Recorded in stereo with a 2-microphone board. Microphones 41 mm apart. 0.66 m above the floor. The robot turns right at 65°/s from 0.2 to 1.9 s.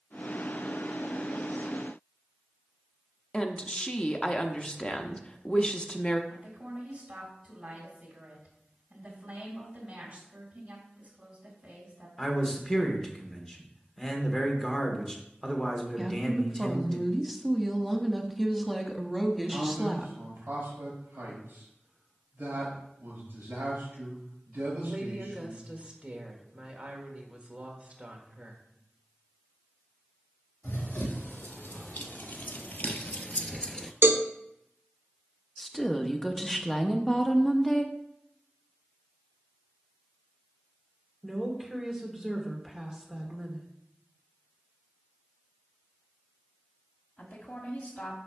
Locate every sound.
3.3 s a woman speaking: 25° left (ahead or behind), 0.8 m
6.3 s a woman speaking: 30° right (ahead or behind), 4 m
12.2 s a man speaking: 15° left (ahead or behind), 1.7 m
16.0 s a woman speaking: 10° right (ahead or behind), 1.1 m
19.5 s a man speaking: 60° right (ahead or behind), 4.5 m
24.9 s a woman speaking: 30° right (ahead or behind), 1.8 m
30.6 s running footsteps: 60° left (ahead or behind), 1.8 m; by 33.9 s 20° left (ahead or behind), 0.7 m
34.0 s a cowbell: 70° right (ahead or behind), 0.7 m
35.6 s a woman speaking: 10° left (ahead or behind), 0.9 m
41.2 s a woman speaking: 15° right (ahead or behind), 2 m
47.2 s a woman speaking: 40° left (ahead or behind), 1.7 m